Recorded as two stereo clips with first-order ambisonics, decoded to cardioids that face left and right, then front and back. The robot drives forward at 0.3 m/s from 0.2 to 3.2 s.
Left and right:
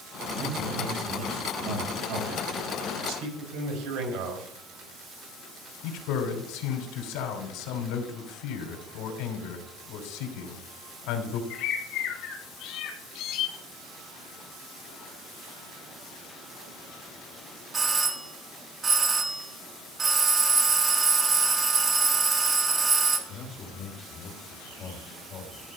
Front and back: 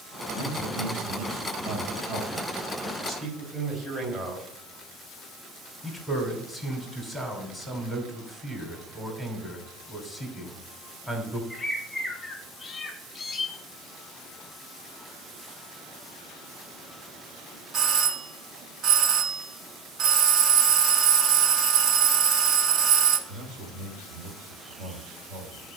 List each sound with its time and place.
0.3 s a man speaking: 125° right, 4 m; by 2.5 s 135° right, 4.5 m
3.0 s a man speaking: 110° right, 5 m
5.8 s a man speaking: 95° left, 3 m
11.5 s a bird: 65° left, 1.2 m
17.7 s a doorbell: 155° right, 1.2 m
23.3 s a man speaking: 145° left, 2.5 m